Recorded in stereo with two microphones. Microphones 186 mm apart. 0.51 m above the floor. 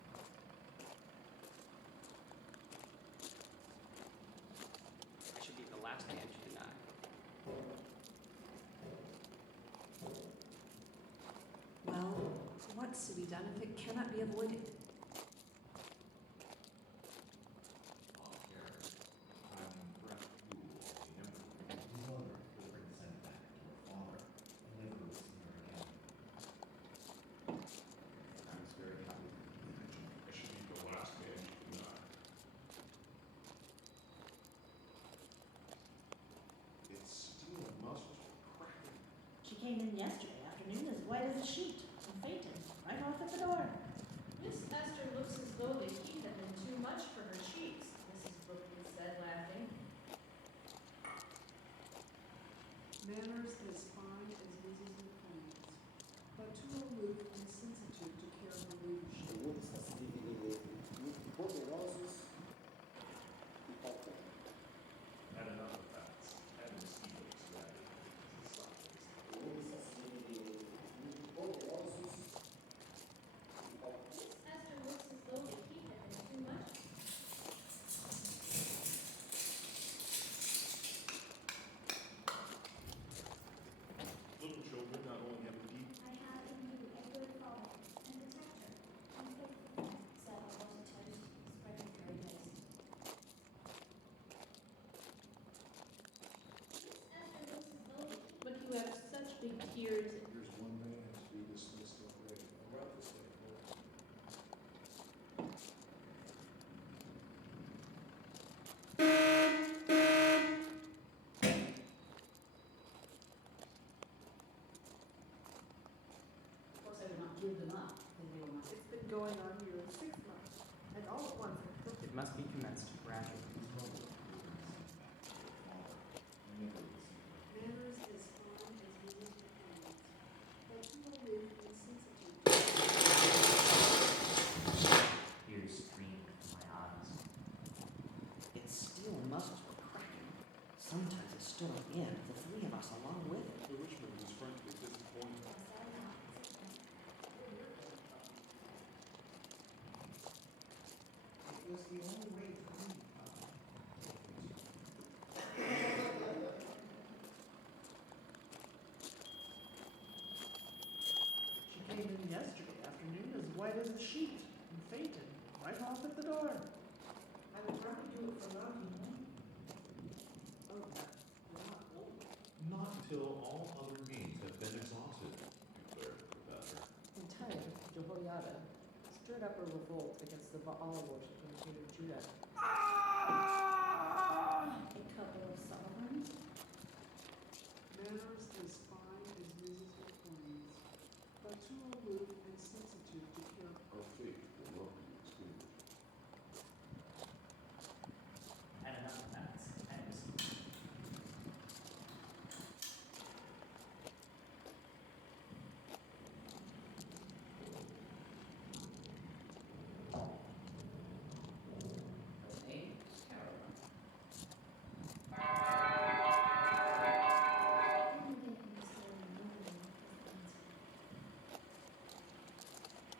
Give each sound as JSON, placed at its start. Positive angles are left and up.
{"t": 5.4, "sound": "a man speaking", "side_deg": 5, "distance_m": 0.7}
{"t": 7.5, "sound": "tapping", "side_deg": 5, "distance_m": 3.5}
{"t": 11.8, "sound": "a woman speaking", "side_deg": 0, "distance_m": 0.8}
{"t": 18.1, "sound": "a man speaking", "side_deg": 45, "distance_m": 1.0}
{"t": 21.9, "sound": "a man speaking", "side_deg": 25, "distance_m": 2.5}
{"t": 28.4, "sound": "a man speaking", "side_deg": 20, "distance_m": 1.0}
{"t": 30.3, "sound": "a man speaking", "side_deg": 55, "distance_m": 1.9}
{"t": 36.9, "sound": "a man speaking", "side_deg": 30, "distance_m": 1.2}
{"t": 39.4, "sound": "a woman speaking", "side_deg": -30, "distance_m": 1.0}
{"t": 44.4, "sound": "a woman speaking", "side_deg": 25, "distance_m": 2.0}
{"t": 51.0, "sound": "a clink", "side_deg": 75, "distance_m": 2.5}
{"t": 53.0, "sound": "a woman speaking", "side_deg": -25, "distance_m": 1.1}
{"t": 59.3, "sound": "a man speaking", "side_deg": 20, "distance_m": 0.6}
{"t": 65.2, "sound": "a man speaking", "side_deg": -5, "distance_m": 2.5}
{"t": 69.2, "sound": "a man speaking", "side_deg": -20, "distance_m": 2.5}
{"t": 74.1, "sound": "a woman speaking", "side_deg": -55, "distance_m": 1.4}
{"t": 76.7, "sound": "crumpling", "side_deg": 45, "distance_m": 1.9}
{"t": 81.1, "sound": "a clap", "side_deg": -5, "distance_m": 0.9}
{"t": 82.8, "sound": "keys jangling", "side_deg": 45, "distance_m": 0.5}
{"t": 84.4, "sound": "a man speaking", "side_deg": 10, "distance_m": 1.3}
{"t": 86.0, "sound": "a woman speaking", "side_deg": -45, "distance_m": 3.5}
{"t": 90.2, "sound": "a woman speaking", "side_deg": 15, "distance_m": 2.5}
{"t": 96.8, "sound": "a woman speaking", "side_deg": -30, "distance_m": 2.0}
{"t": 98.4, "sound": "a woman speaking", "side_deg": 30, "distance_m": 1.0}
{"t": 100.3, "sound": "a man speaking", "side_deg": -25, "distance_m": 1.2}
{"t": 102.6, "sound": "a man speaking", "side_deg": 60, "distance_m": 3.0}
{"t": 109.0, "sound": "an alarm", "side_deg": 60, "distance_m": 1.4}
{"t": 111.4, "sound": "a thud", "side_deg": 85, "distance_m": 0.8}
{"t": 116.8, "sound": "a woman speaking", "side_deg": -30, "distance_m": 2.5}
{"t": 118.7, "sound": "a woman speaking", "side_deg": -20, "distance_m": 0.9}
{"t": 122.0, "sound": "a man speaking", "side_deg": 10, "distance_m": 0.9}
{"t": 123.5, "sound": "a man speaking", "side_deg": 55, "distance_m": 1.9}
{"t": 127.5, "sound": "a woman speaking", "side_deg": 45, "distance_m": 1.0}
{"t": 132.5, "sound": "crumpling", "side_deg": 25, "distance_m": 0.6}
{"t": 135.5, "sound": "a man speaking", "side_deg": -5, "distance_m": 1.9}
{"t": 138.6, "sound": "a man speaking", "side_deg": 30, "distance_m": 0.9}
{"t": 143.7, "sound": "a man speaking", "side_deg": 10, "distance_m": 1.0}
{"t": 145.5, "sound": "a woman speaking", "side_deg": 45, "distance_m": 2.5}
{"t": 147.3, "sound": "a man speaking", "side_deg": 5, "distance_m": 2.5}
{"t": 151.4, "sound": "a man speaking", "side_deg": 70, "distance_m": 3.0}
{"t": 155.0, "sound": "laughter", "side_deg": 35, "distance_m": 1.1}
{"t": 159.2, "sound": "an explosion", "side_deg": 75, "distance_m": 1.4}
{"t": 161.7, "sound": "a woman speaking", "side_deg": -15, "distance_m": 0.7}
{"t": 167.5, "sound": "a woman speaking", "side_deg": 50, "distance_m": 2.5}
{"t": 170.7, "sound": "a woman speaking", "side_deg": 25, "distance_m": 1.4}
{"t": 172.6, "sound": "a man speaking", "side_deg": -45, "distance_m": 1.3}
{"t": 177.2, "sound": "a woman speaking", "side_deg": -20, "distance_m": 0.7}
{"t": 182.6, "sound": "a scream", "side_deg": 0, "distance_m": 0.7}
{"t": 184.9, "sound": "a woman speaking", "side_deg": -30, "distance_m": 1.1}
{"t": 187.9, "sound": "a woman speaking", "side_deg": 20, "distance_m": 0.7}
{"t": 193.9, "sound": "a man speaking", "side_deg": -25, "distance_m": 1.0}
{"t": 198.8, "sound": "a man speaking", "side_deg": 10, "distance_m": 3.0}
{"t": 200.4, "sound": "a crack", "side_deg": 50, "distance_m": 2.5}
{"t": 206.1, "sound": "breathing", "side_deg": 65, "distance_m": 2.5}
{"t": 212.4, "sound": "a man speaking", "side_deg": -35, "distance_m": 2.5}
{"t": 215.3, "sound": "a bell", "side_deg": -5, "distance_m": 1.7}
{"t": 218.1, "sound": "a woman speaking", "side_deg": -45, "distance_m": 1.8}